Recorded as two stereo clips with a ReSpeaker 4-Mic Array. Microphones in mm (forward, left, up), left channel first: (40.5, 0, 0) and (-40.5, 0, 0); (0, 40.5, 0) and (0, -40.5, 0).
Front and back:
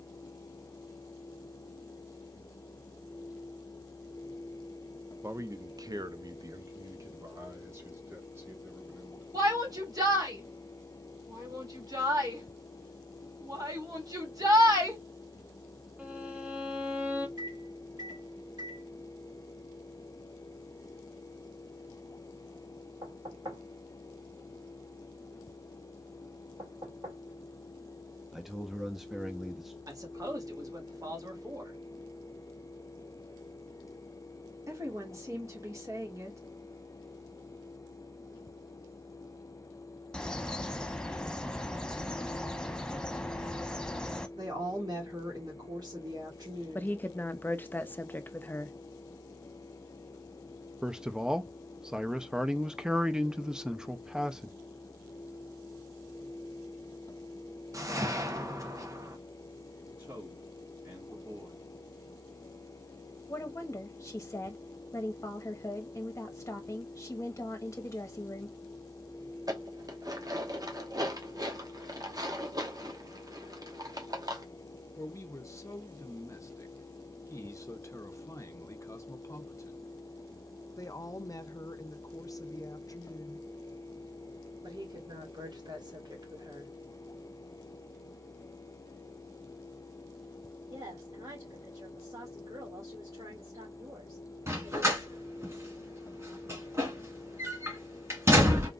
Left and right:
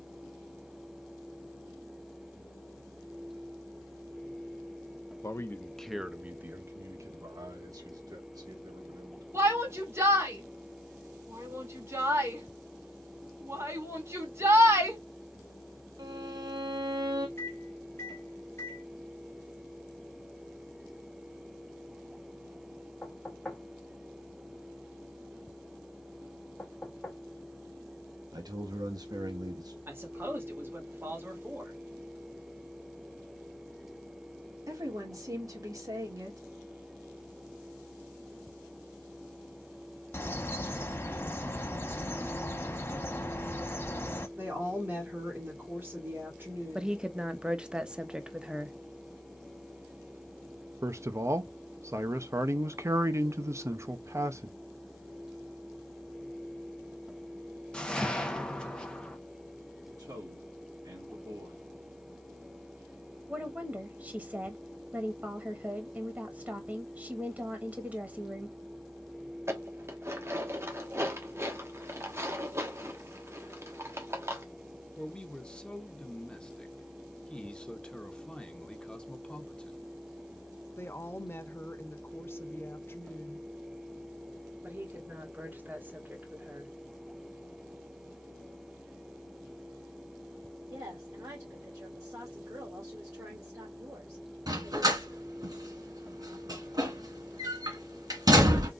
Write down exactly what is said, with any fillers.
Bobby didn't care to meet the uncommunicative eyes whose depths he had never been in. Why won't you die? Why won't you die? Why won't you die? I told her unsparingly this. I supposed it was what the falls were for. Everyone seemed to be saying it. They all met her in the course of the afternoon. But he could not broach that subject with her. First of all, Cyrus Harding was carried into the central passage. What a wonder, she said, letting fall her hood, and without stopping, she went on into the dressing room. For we were so domestic, he so terrifyingly cosmopolitan. They all met her in the course of the afternoon. But he could not broach that subject with her. Yes, and I took a picture of the saucy girl while she was trying to stop yours.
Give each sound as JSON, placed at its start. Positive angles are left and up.
{"t": 5.2, "sound": "a man speaking", "azimuth_deg": 130, "distance_m": 0.6}
{"t": 9.3, "sound": "a shout", "azimuth_deg": -145, "distance_m": 3.0}
{"t": 16.0, "sound": "a violin", "azimuth_deg": -110, "distance_m": 1.3}
{"t": 17.4, "sound": "a microwave", "azimuth_deg": 150, "distance_m": 1.9}
{"t": 23.0, "sound": "knocking", "azimuth_deg": 170, "distance_m": 2.5}
{"t": 28.3, "sound": "a man speaking", "azimuth_deg": -95, "distance_m": 0.8}
{"t": 29.9, "sound": "a man speaking", "azimuth_deg": -145, "distance_m": 1.5}
{"t": 34.7, "sound": "a woman speaking", "azimuth_deg": -130, "distance_m": 1.8}
{"t": 40.1, "sound": "a bird", "azimuth_deg": 70, "distance_m": 0.7}
{"t": 44.4, "sound": "a woman speaking", "azimuth_deg": -150, "distance_m": 2.5}
{"t": 46.8, "sound": "a woman speaking", "azimuth_deg": -25, "distance_m": 0.6}
{"t": 50.8, "sound": "a man speaking", "azimuth_deg": -105, "distance_m": 0.5}
{"t": 57.7, "sound": "a whoosh", "azimuth_deg": 165, "distance_m": 0.9}
{"t": 59.9, "sound": "a man speaking", "azimuth_deg": -130, "distance_m": 1.8}
{"t": 63.3, "sound": "a woman speaking", "azimuth_deg": -30, "distance_m": 1.0}
{"t": 69.5, "sound": "dishes clattering", "azimuth_deg": -145, "distance_m": 1.0}
{"t": 75.0, "sound": "a man speaking", "azimuth_deg": 20, "distance_m": 0.7}
{"t": 80.8, "sound": "a woman speaking", "azimuth_deg": 35, "distance_m": 0.8}
{"t": 84.6, "sound": "a woman speaking", "azimuth_deg": -155, "distance_m": 1.8}
{"t": 90.6, "sound": "a woman speaking", "azimuth_deg": -145, "distance_m": 2.0}
{"t": 94.5, "sound": "a dog barking", "azimuth_deg": -125, "distance_m": 2.0}